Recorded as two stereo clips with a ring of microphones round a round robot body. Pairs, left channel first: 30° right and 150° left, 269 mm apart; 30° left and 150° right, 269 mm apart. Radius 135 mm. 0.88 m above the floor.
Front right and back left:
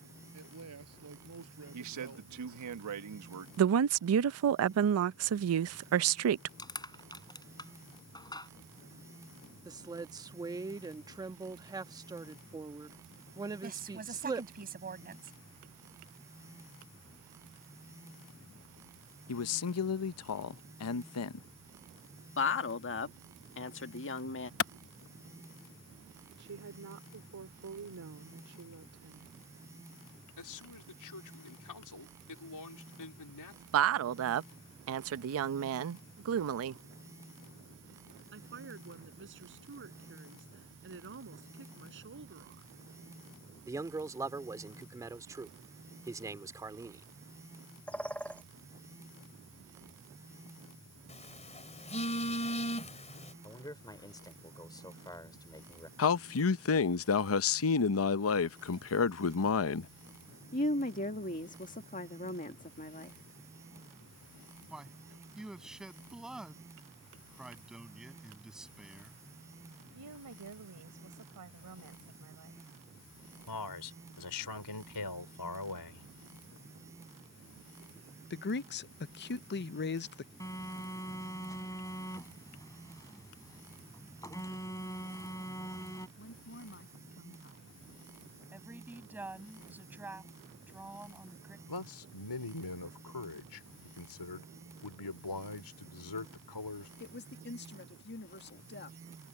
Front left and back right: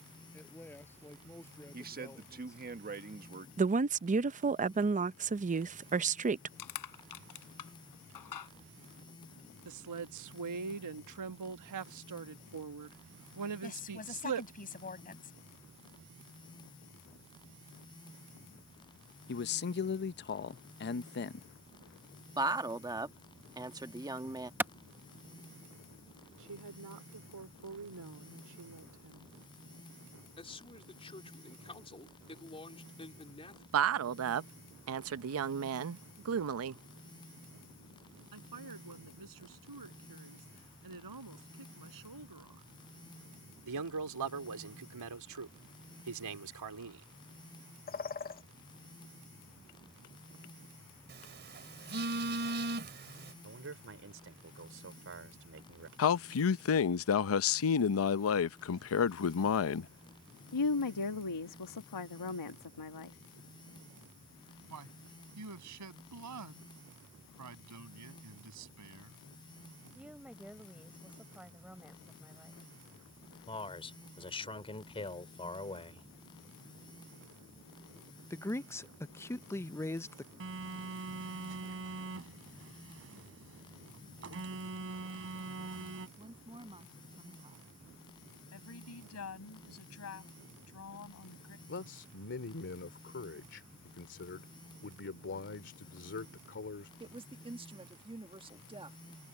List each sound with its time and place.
0.3 s a man speaking: 115° left; by 2.6 s 110° left
1.7 s a man speaking: 155° left
3.6 s a woman speaking: 155° left
6.6 s crushing: 45° left
9.7 s a woman speaking: 135° right
13.6 s a woman speaking: 90° left
19.3 s a man speaking: 15° right
22.4 s a woman speaking: 75° right
24.6 s a clap: 70° right
26.4 s a woman speaking: 175° right
30.4 s a man speaking: 40° right
33.7 s a woman speaking: straight behind
38.3 s a woman speaking: 160° right
43.7 s a man speaking: 130° right
47.9 s a bird: 50° left
51.1 s a phone buzzing: 95° right
53.4 s a man speaking: 105° right
56.0 s a man speaking: straight ahead
60.5 s a woman speaking: 30° left
64.7 s a man speaking: 120° right
70.0 s a woman speaking: 125° left
73.5 s a man speaking: 40° right
78.3 s a man speaking: 45° right
80.4 s a phone buzzing: 110° right
86.2 s a woman speaking: 80° right
88.5 s a woman speaking: 65° left
91.7 s a man speaking: 20° right
97.0 s a woman speaking: 80° right